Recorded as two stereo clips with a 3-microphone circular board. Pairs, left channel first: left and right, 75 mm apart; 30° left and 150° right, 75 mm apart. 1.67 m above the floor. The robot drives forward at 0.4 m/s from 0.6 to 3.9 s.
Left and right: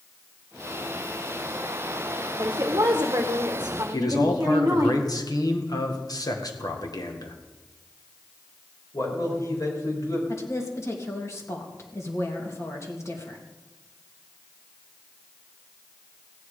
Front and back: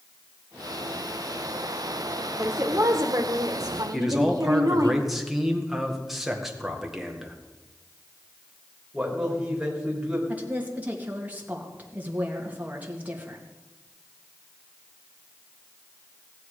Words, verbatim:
But if it was a burglary, it is all part of a great scheme of sex propaganda. What will he eventually do? At this particular spot is where authorities differ.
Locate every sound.
2.4 s a woman speaking: 105° right, 0.9 m; by 4.9 s 135° right, 1.2 m
3.9 s a man speaking: 125° left, 1.7 m
8.9 s a man speaking: 130° left, 3.5 m
10.3 s a woman speaking: 140° left, 2 m